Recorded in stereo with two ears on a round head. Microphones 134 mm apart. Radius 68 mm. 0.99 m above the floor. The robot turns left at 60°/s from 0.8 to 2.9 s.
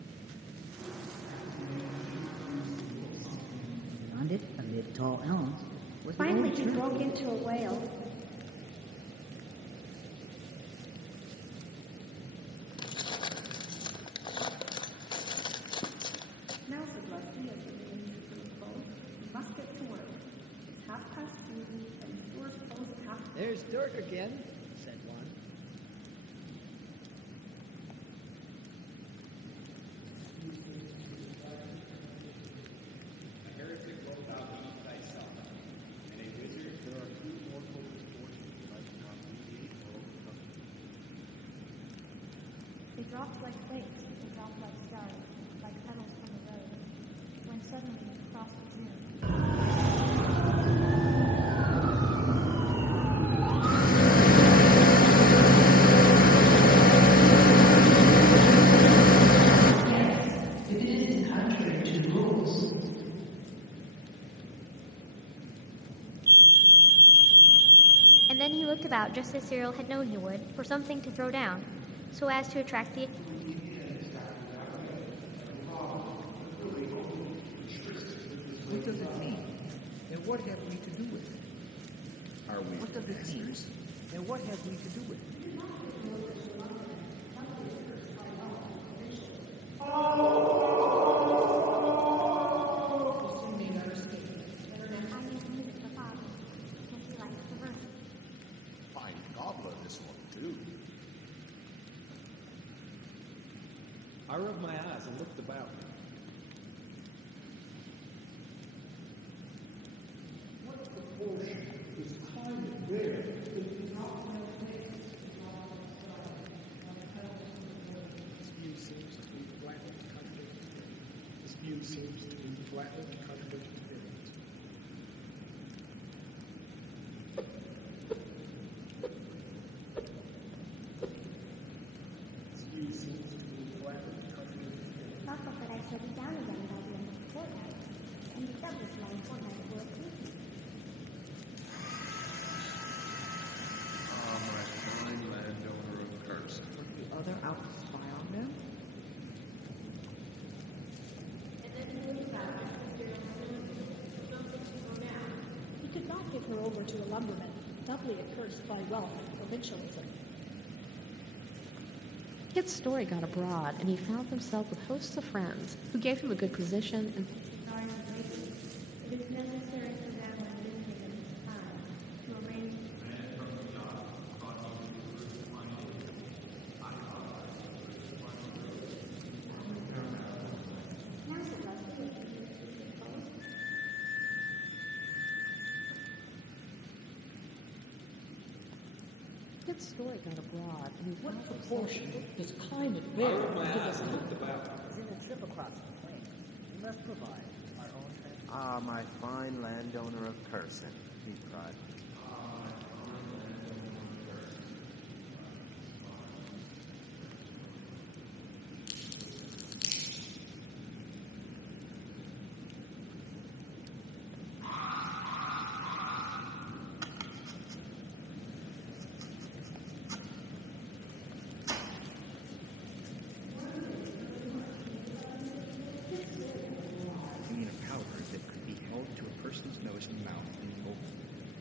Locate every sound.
1.2 s a man speaking: 65° right, 9.5 m; by 3.9 s 165° right, 9.5 m
4.0 s a man speaking: 65° right (ahead or behind), 0.6 m
6.2 s a woman speaking: 10° right (ahead or behind), 2 m
12.8 s keys jangling: 30° left (ahead or behind), 0.6 m
16.7 s a woman speaking: 15° right (ahead or behind), 2.5 m
23.4 s a man speaking: 55° right (ahead or behind), 0.6 m
30.1 s a man speaking: 35° left (ahead or behind), 4 m
33.5 s a man speaking: 55° left (ahead or behind), 1.8 m
36.9 s a man speaking: 5° right (ahead or behind), 1.4 m
43.0 s a woman speaking: 15° right (ahead or behind), 1.7 m
49.2 s a siren: 60° right (ahead or behind), 3.5 m; by 54.6 s 5° left (ahead or behind), 2.5 m
53.6 s a rattle: 65° left (ahead or behind), 1.7 m
59.8 s a woman speaking: 30° left (ahead or behind), 8.5 m
66.3 s a fire alarm: 15° right (ahead or behind), 1.3 m
68.3 s a woman speaking: 5° right (ahead or behind), 0.5 m
73.2 s a man speaking: 30° left (ahead or behind), 8.5 m
78.7 s a man speaking: 70° left (ahead or behind), 1.2 m
82.8 s a man speaking: 10° right (ahead or behind), 0.9 m
85.3 s a woman speaking: 10° right (ahead or behind), 9.5 m
89.8 s a scream: 20° right (ahead or behind), 1.6 m
93.2 s a woman speaking: 35° right (ahead or behind), 3.5 m
95.1 s a woman speaking: 10° right (ahead or behind), 1.6 m
98.7 s a man speaking: 25° left (ahead or behind), 1.2 m
104.3 s a man speaking: 45° right (ahead or behind), 0.7 m
110.6 s a man speaking: 25° right (ahead or behind), 2.5 m
113.7 s a woman speaking: centre (ahead or behind), 10 m
118.4 s a man speaking: 65° left (ahead or behind), 1.0 m
121.4 s a man speaking: 60° right (ahead or behind), 1.6 m
127.4 s a whoosh: 5° left (ahead or behind), 1.1 m
132.5 s a man speaking: 20° right (ahead or behind), 2 m
135.2 s a woman speaking: 20° left (ahead or behind), 1.1 m
141.6 s a hair dryer: 70° left (ahead or behind), 2.5 m
144.0 s a man speaking: 75° left (ahead or behind), 1.5 m
146.8 s a woman speaking: 65° left (ahead or behind), 0.8 m
151.6 s a woman speaking: 40° right (ahead or behind), 4.5 m
155.8 s a woman speaking: 35° left (ahead or behind), 1.2 m
162.6 s a woman speaking: 5° right (ahead or behind), 0.6 m
167.3 s a woman speaking: 50° right (ahead or behind), 1.8 m
172.9 s a man speaking: 10° right (ahead or behind), 9 m
179.2 s a man speaking: 70° right (ahead or behind), 4 m
181.3 s a woman speaking: 30° right (ahead or behind), 3 m
183.4 s a violin: 75° left (ahead or behind), 1.9 m
189.7 s a woman speaking: 25° left (ahead or behind), 0.5 m
191.2 s a man speaking: 35° left (ahead or behind), 1.6 m
193.2 s a man speaking: 45° left (ahead or behind), 2.5 m
194.8 s a man speaking: 15° right (ahead or behind), 1.0 m
198.5 s a man speaking: 20° left (ahead or behind), 0.7 m
202.1 s a man speaking: 30° right (ahead or behind), 4.5 m
208.9 s a crack: 70° left (ahead or behind), 3.5 m
214.6 s an alarm: 30° left (ahead or behind), 9 m
217.0 s chopping: 20° right (ahead or behind), 1.0 m
223.4 s a woman speaking: 30° right (ahead or behind), 8.5 m
226.1 s a woman speaking: 50° left (ahead or behind), 3.5 m
227.5 s a man speaking: 55° right (ahead or behind), 1.0 m